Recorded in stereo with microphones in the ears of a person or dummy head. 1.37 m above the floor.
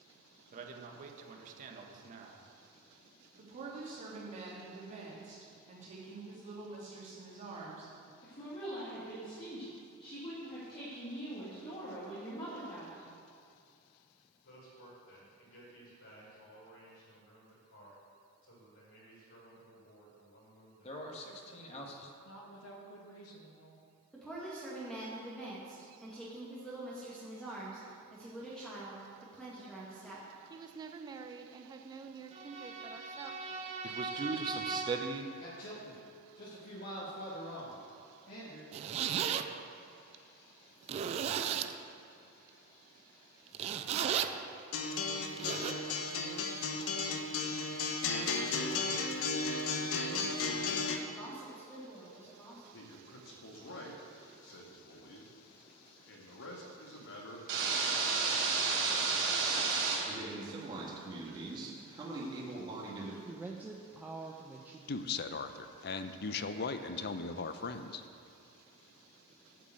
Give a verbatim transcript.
But I did not wait to understand all this now. The poorly serving man had advanced, and taking his little mistress in his arms, if Marilla had been singed, she wouldn't have taken you and Dora when your mother died. Let's work then and get these bags all arranged in the room of the car so that they may be thrown overboard in one move. There are sixteen ounces. Not without good reason, though. The poorly serving man had advanced, and taking his little mistress in his arms, as he would a child, had planted her on the step. He was never married and had no near kindred but ourselves. It was due to some steady... At Tilton, just a few miles further on. Andrew... Do, said Arthur, and you shall write and tell me of our friends.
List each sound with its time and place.
0.5 s a man speaking: 45° right (ahead or behind), 1.8 m
3.4 s a woman speaking: 35° right (ahead or behind), 2.5 m
8.2 s a woman speaking: 30° left (ahead or behind), 2.5 m
14.4 s a man speaking: 80° left, 5 m
20.8 s a man speaking: 35° left (ahead or behind), 1.7 m
22.2 s a woman speaking: 85° left, 1.8 m
24.1 s a woman speaking: 5° left (ahead or behind), 1.9 m
30.5 s a woman speaking: 20° right (ahead or behind), 0.8 m
32.3 s a violin: 40° right (ahead or behind), 2.5 m
33.8 s a man speaking: 20° right (ahead or behind), 0.9 m
35.4 s a man speaking: 50° left (ahead or behind), 2.5 m
38.7 s a zipper: 35° right (ahead or behind), 0.6 m
44.7 s a guitar: 75° left (ahead or behind), 1.0 m
51.1 s a woman speaking: 10° left (ahead or behind), 3 m
52.7 s a man speaking: 70° left (ahead or behind), 2.0 m
57.5 s a hiss: 70° right (ahead or behind), 3.5 m
60.1 s a man speaking: 25° right (ahead or behind), 2 m
63.2 s a woman speaking: 10° right (ahead or behind), 0.6 m
64.9 s a man speaking: 60° left (ahead or behind), 0.7 m